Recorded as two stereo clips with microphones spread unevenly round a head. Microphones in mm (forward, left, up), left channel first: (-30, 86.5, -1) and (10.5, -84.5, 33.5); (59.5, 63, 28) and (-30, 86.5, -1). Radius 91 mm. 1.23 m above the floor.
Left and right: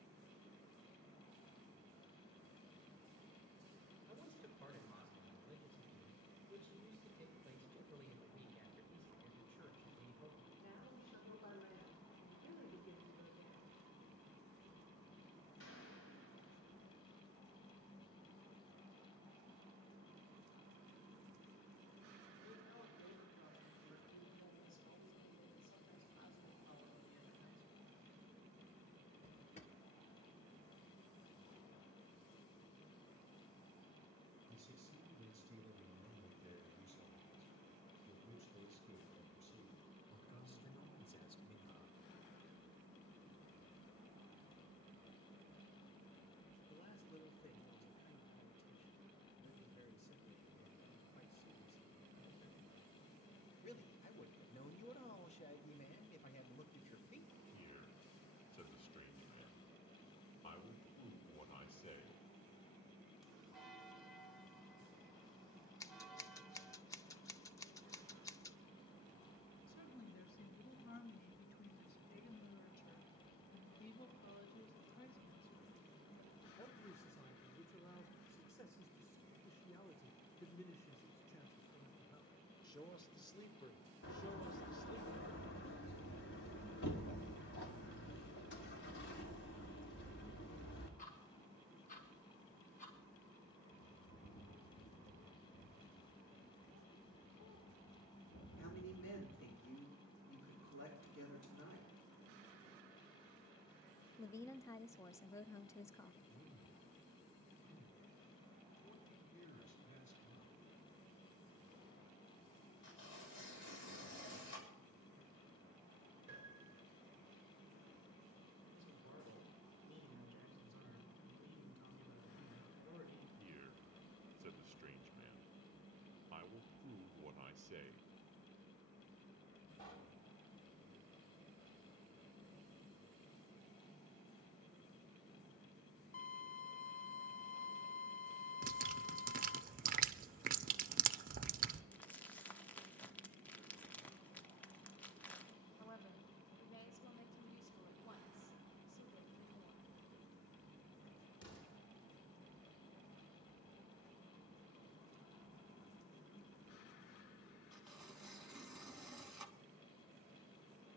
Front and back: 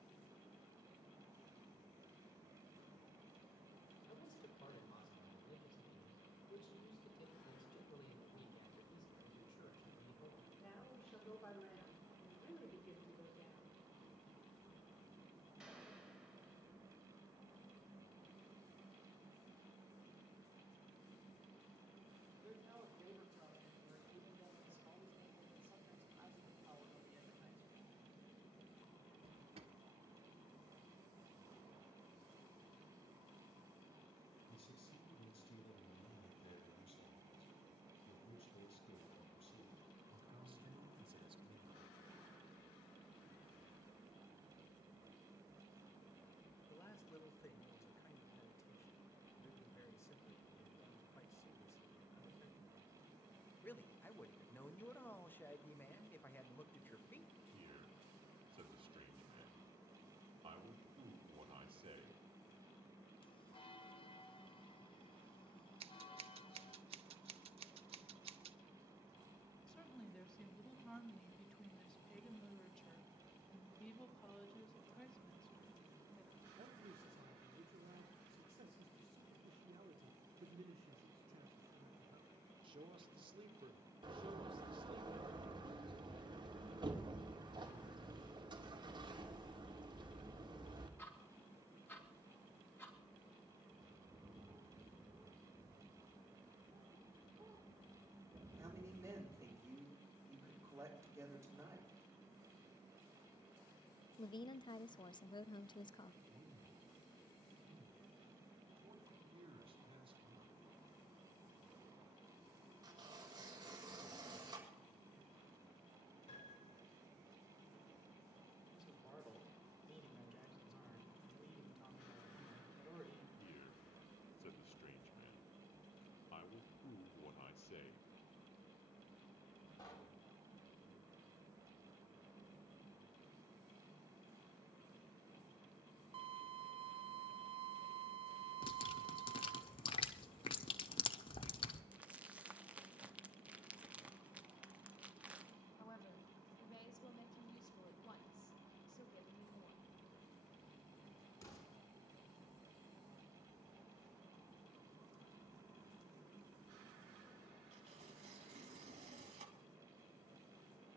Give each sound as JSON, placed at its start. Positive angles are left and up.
{"t": 4.1, "sound": "a man speaking", "azimuth_deg": 20, "distance_m": 5.5}
{"t": 10.6, "sound": "a woman speaking", "azimuth_deg": 55, "distance_m": 3.0}
{"t": 15.6, "sound": "a gunshot", "azimuth_deg": 80, "distance_m": 5.5}
{"t": 22.3, "sound": "a man speaking", "azimuth_deg": 95, "distance_m": 4.0}
{"t": 29.2, "sound": "a drawer", "azimuth_deg": 155, "distance_m": 1.8}
{"t": 34.5, "sound": "a man speaking", "azimuth_deg": -5, "distance_m": 4.5}
{"t": 40.1, "sound": "a man speaking", "azimuth_deg": 160, "distance_m": 2.5}
{"t": 46.7, "sound": "a man speaking", "azimuth_deg": 50, "distance_m": 1.8}
{"t": 53.6, "sound": "a man speaking", "azimuth_deg": 60, "distance_m": 1.1}
{"t": 57.5, "sound": "a man speaking", "azimuth_deg": 160, "distance_m": 2.5}
{"t": 63.2, "sound": "a bell", "azimuth_deg": 10, "distance_m": 0.9}
{"t": 65.8, "sound": "scissors", "azimuth_deg": 180, "distance_m": 0.5}
{"t": 69.7, "sound": "a woman speaking", "azimuth_deg": 70, "distance_m": 2.0}
{"t": 76.6, "sound": "a man speaking", "azimuth_deg": 175, "distance_m": 1.0}
{"t": 82.6, "sound": "a man speaking", "azimuth_deg": 165, "distance_m": 1.6}
{"t": 84.0, "sound": "a door slam", "azimuth_deg": 125, "distance_m": 2.5}
{"t": 91.0, "sound": "ticking", "azimuth_deg": 55, "distance_m": 2.5}
{"t": 93.7, "sound": "a bird", "azimuth_deg": 110, "distance_m": 9.5}
{"t": 98.6, "sound": "a woman speaking", "azimuth_deg": 110, "distance_m": 4.0}
{"t": 104.2, "sound": "a woman speaking", "azimuth_deg": 30, "distance_m": 0.5}
{"t": 106.3, "sound": "a man speaking", "azimuth_deg": 150, "distance_m": 3.0}
{"t": 112.8, "sound": "tearing paper", "azimuth_deg": 120, "distance_m": 6.0}
{"t": 116.3, "sound": "a piano", "azimuth_deg": 0, "distance_m": 6.0}
{"t": 118.7, "sound": "a man speaking", "azimuth_deg": 80, "distance_m": 3.5}
{"t": 123.4, "sound": "a man speaking", "azimuth_deg": -25, "distance_m": 0.6}
{"t": 129.8, "sound": "knocking", "azimuth_deg": 35, "distance_m": 3.5}
{"t": 136.1, "sound": "a violin", "azimuth_deg": 150, "distance_m": 1.4}
{"t": 138.6, "sound": "dripping", "azimuth_deg": -45, "distance_m": 0.5}
{"t": 141.9, "sound": "crumpling", "azimuth_deg": 155, "distance_m": 0.6}
{"t": 145.8, "sound": "a woman speaking", "azimuth_deg": 35, "distance_m": 1.9}
{"t": 151.4, "sound": "an explosion", "azimuth_deg": 35, "distance_m": 5.0}
{"t": 157.7, "sound": "tearing paper", "azimuth_deg": -165, "distance_m": 1.4}